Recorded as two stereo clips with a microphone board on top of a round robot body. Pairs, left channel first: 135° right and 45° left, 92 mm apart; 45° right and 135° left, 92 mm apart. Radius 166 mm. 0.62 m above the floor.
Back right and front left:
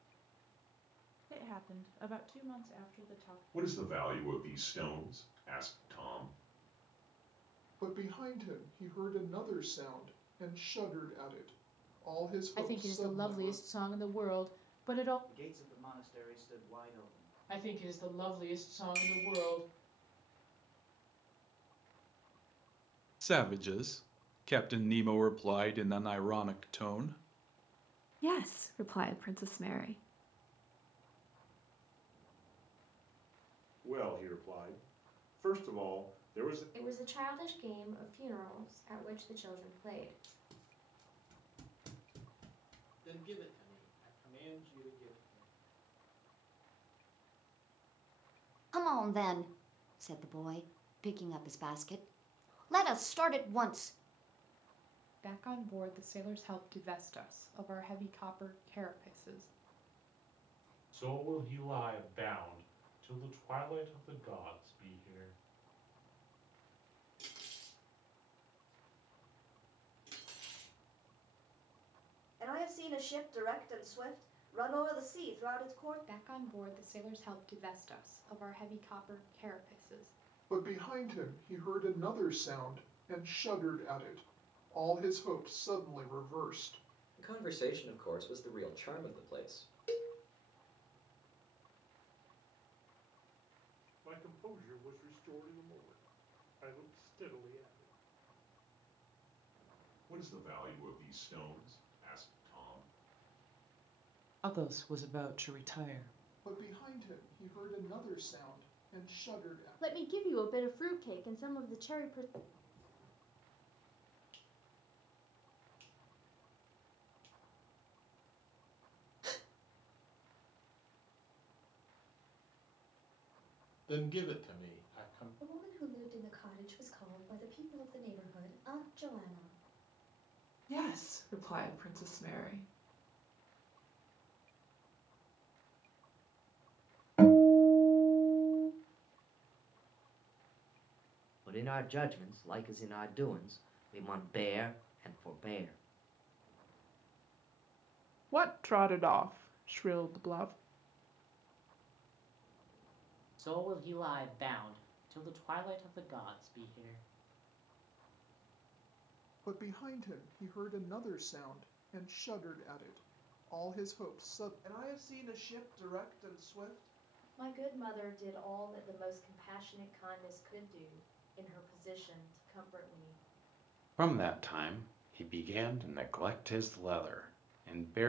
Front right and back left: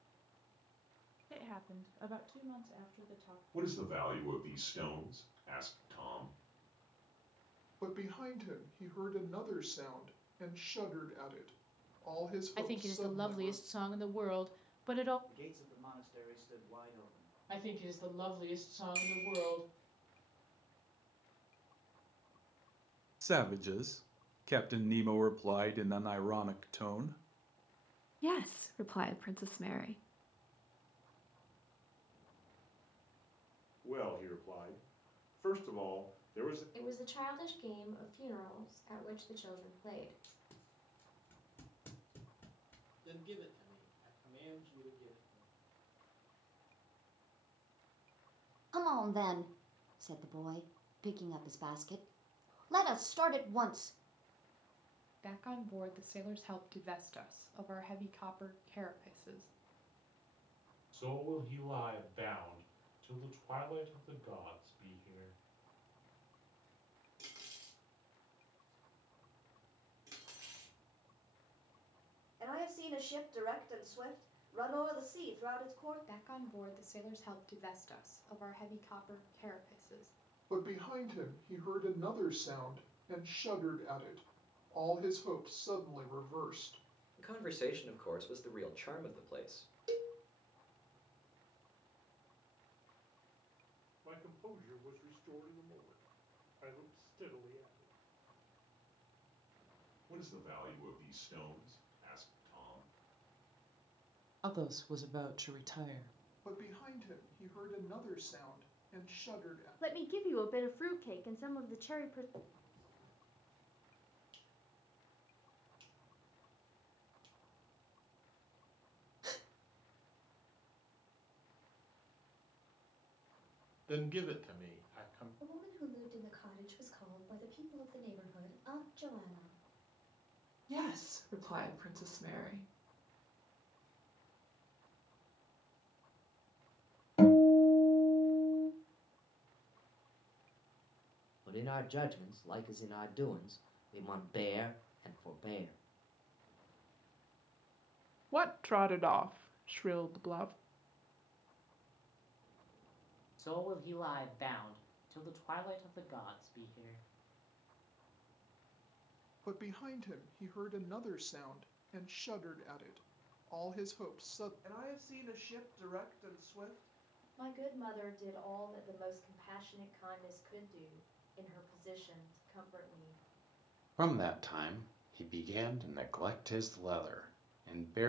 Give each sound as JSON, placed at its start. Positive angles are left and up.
{"t": 1.3, "sound": "a woman speaking", "azimuth_deg": 45, "distance_m": 0.7}
{"t": 3.5, "sound": "a man speaking", "azimuth_deg": 135, "distance_m": 1.9}
{"t": 7.8, "sound": "a woman speaking", "azimuth_deg": 50, "distance_m": 1.4}
{"t": 12.6, "sound": "a woman speaking", "azimuth_deg": -145, "distance_m": 0.7}
{"t": 15.3, "sound": "a man speaking", "azimuth_deg": 145, "distance_m": 1.8}
{"t": 17.5, "sound": "a woman speaking", "azimuth_deg": 165, "distance_m": 1.7}
{"t": 18.9, "sound": "a chime", "azimuth_deg": 135, "distance_m": 1.3}
{"t": 23.2, "sound": "a man speaking", "azimuth_deg": 140, "distance_m": 0.6}
{"t": 28.2, "sound": "a woman speaking", "azimuth_deg": -95, "distance_m": 0.5}
{"t": 33.8, "sound": "a man speaking", "azimuth_deg": 5, "distance_m": 1.3}
{"t": 36.7, "sound": "a woman speaking", "azimuth_deg": -10, "distance_m": 1.5}
{"t": 40.2, "sound": "tape being pulled", "azimuth_deg": 15, "distance_m": 1.3}
{"t": 43.0, "sound": "a man speaking", "azimuth_deg": 145, "distance_m": 2.5}
{"t": 48.7, "sound": "a woman speaking", "azimuth_deg": 135, "distance_m": 0.7}
{"t": 55.2, "sound": "a woman speaking", "azimuth_deg": 80, "distance_m": 1.0}
{"t": 60.9, "sound": "a man speaking", "azimuth_deg": 120, "distance_m": 2.0}
{"t": 67.2, "sound": "cutlery clinking", "azimuth_deg": 80, "distance_m": 1.6}
{"t": 72.4, "sound": "a woman speaking", "azimuth_deg": 95, "distance_m": 2.0}
{"t": 76.1, "sound": "a woman speaking", "azimuth_deg": -15, "distance_m": 1.2}
{"t": 80.5, "sound": "a woman speaking", "azimuth_deg": 115, "distance_m": 2.0}
{"t": 87.2, "sound": "a man speaking", "azimuth_deg": -120, "distance_m": 1.4}
{"t": 89.9, "sound": "a cowbell", "azimuth_deg": 160, "distance_m": 0.9}
{"t": 94.0, "sound": "a man speaking", "azimuth_deg": 100, "distance_m": 2.5}
{"t": 100.1, "sound": "a man speaking", "azimuth_deg": 85, "distance_m": 1.9}
{"t": 104.4, "sound": "a woman speaking", "azimuth_deg": 105, "distance_m": 0.7}
{"t": 106.5, "sound": "a woman speaking", "azimuth_deg": -120, "distance_m": 1.5}
{"t": 109.8, "sound": "a woman speaking", "azimuth_deg": -105, "distance_m": 0.8}
{"t": 112.3, "sound": "a finger snap", "azimuth_deg": 110, "distance_m": 1.3}
{"t": 119.2, "sound": "a gasp", "azimuth_deg": 90, "distance_m": 0.6}
{"t": 123.9, "sound": "a man speaking", "azimuth_deg": -155, "distance_m": 1.1}
{"t": 125.4, "sound": "a woman speaking", "azimuth_deg": 95, "distance_m": 2.5}
{"t": 130.7, "sound": "a woman speaking", "azimuth_deg": 170, "distance_m": 1.6}
{"t": 137.2, "sound": "a guitar", "azimuth_deg": -65, "distance_m": 0.8}
{"t": 141.5, "sound": "a man speaking", "azimuth_deg": -65, "distance_m": 0.8}
{"t": 148.3, "sound": "a woman speaking", "azimuth_deg": 75, "distance_m": 0.5}
{"t": 153.4, "sound": "a man speaking", "azimuth_deg": 5, "distance_m": 1.0}
{"t": 159.5, "sound": "a woman speaking", "azimuth_deg": -130, "distance_m": 0.7}
{"t": 164.6, "sound": "a woman speaking", "azimuth_deg": 75, "distance_m": 1.3}
{"t": 167.4, "sound": "a woman speaking", "azimuth_deg": 95, "distance_m": 2.0}
{"t": 174.0, "sound": "a man speaking", "azimuth_deg": 105, "distance_m": 0.7}